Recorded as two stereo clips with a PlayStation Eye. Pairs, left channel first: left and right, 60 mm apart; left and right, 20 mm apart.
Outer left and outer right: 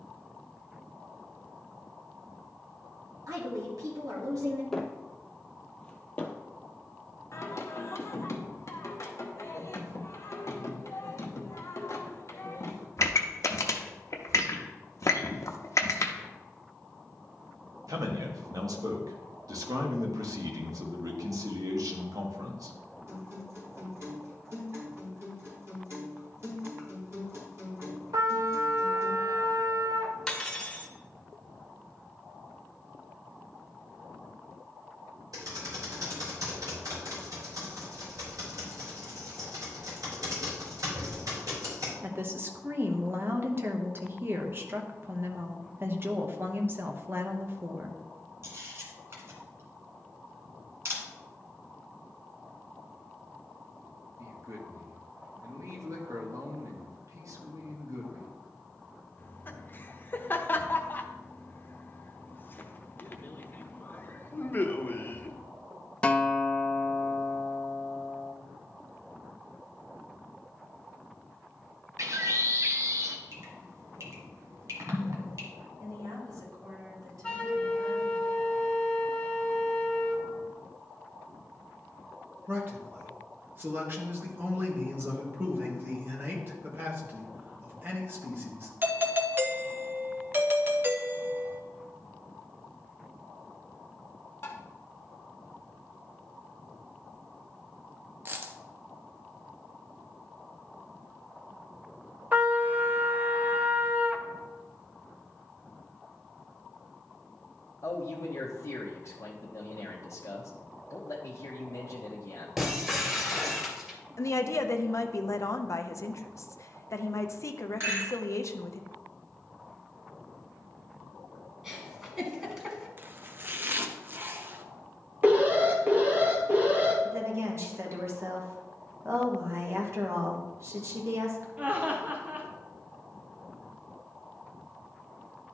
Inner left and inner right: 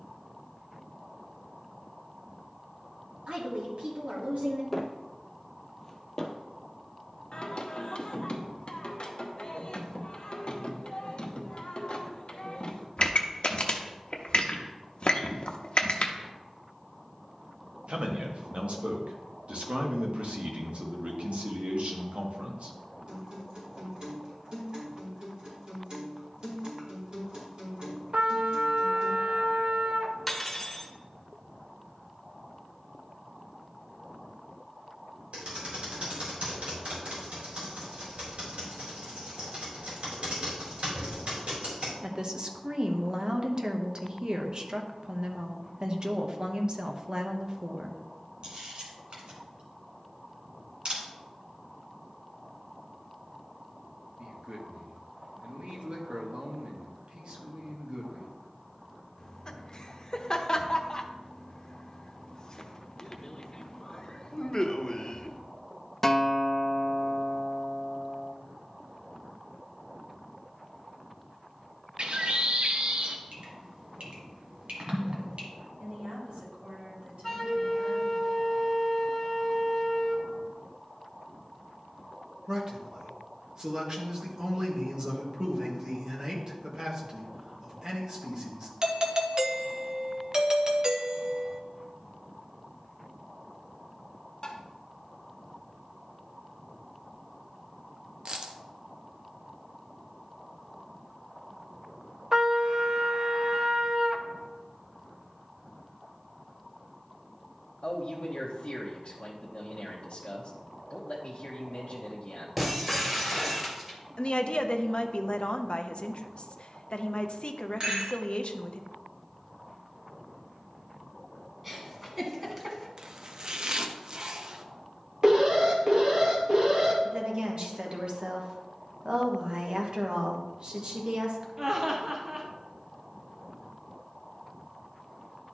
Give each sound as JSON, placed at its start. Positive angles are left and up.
{"t": 3.3, "sound": "a woman speaking", "side_deg": -85, "distance_m": 1.5}
{"t": 4.7, "sound": "footsteps", "side_deg": 5, "distance_m": 1.4}
{"t": 7.3, "sound": "singing", "side_deg": 55, "distance_m": 0.9}
{"t": 13.0, "sound": "a pop", "side_deg": 60, "distance_m": 0.7}
{"t": 17.9, "sound": "a man speaking", "side_deg": -85, "distance_m": 1.3}
{"t": 23.1, "sound": "a guitar", "side_deg": -50, "distance_m": 3.0}
{"t": 28.1, "sound": "a trumpet", "side_deg": -75, "distance_m": 0.7}
{"t": 30.3, "sound": "cutlery clinking", "side_deg": 10, "distance_m": 1.1}
{"t": 35.3, "sound": "typing on a keyboard", "side_deg": -80, "distance_m": 3.5}
{"t": 42.0, "sound": "a woman speaking", "side_deg": -40, "distance_m": 0.9}
{"t": 48.4, "sound": "a camera shutter", "side_deg": -50, "distance_m": 1.9}
{"t": 54.2, "sound": "a man speaking", "side_deg": -65, "distance_m": 1.4}
{"t": 59.2, "sound": "laughter", "side_deg": 35, "distance_m": 0.8}
{"t": 66.0, "sound": "a guitar", "side_deg": 20, "distance_m": 0.5}
{"t": 72.0, "sound": "a bird", "side_deg": -60, "distance_m": 0.6}
{"t": 73.3, "sound": "dripping", "side_deg": -60, "distance_m": 1.8}
{"t": 75.8, "sound": "a woman speaking", "side_deg": -80, "distance_m": 3.0}
{"t": 77.2, "sound": "a flute", "side_deg": 15, "distance_m": 1.2}
{"t": 82.5, "sound": "a man speaking", "side_deg": -40, "distance_m": 1.8}
{"t": 88.8, "sound": "a doorbell", "side_deg": -35, "distance_m": 0.7}
{"t": 94.4, "sound": "tapping", "side_deg": 45, "distance_m": 1.1}
{"t": 98.2, "sound": "a dropped coin", "side_deg": -40, "distance_m": 0.6}
{"t": 102.3, "sound": "a trumpet", "side_deg": -30, "distance_m": 0.6}
{"t": 107.8, "sound": "a man speaking", "side_deg": 50, "distance_m": 1.0}
{"t": 112.6, "sound": "breaking glass", "side_deg": -5, "distance_m": 2.0}
{"t": 114.2, "sound": "a woman speaking", "side_deg": 55, "distance_m": 0.6}
{"t": 117.8, "sound": "a rattle", "side_deg": -45, "distance_m": 3.0}
{"t": 121.6, "sound": "a giggle", "side_deg": -10, "distance_m": 1.6}
{"t": 123.0, "sound": "chopping", "side_deg": -35, "distance_m": 0.6}
{"t": 125.2, "sound": "an alarm", "side_deg": -35, "distance_m": 1.2}
{"t": 127.0, "sound": "a woman speaking", "side_deg": -50, "distance_m": 1.3}
{"t": 131.6, "sound": "laughter", "side_deg": -30, "distance_m": 0.7}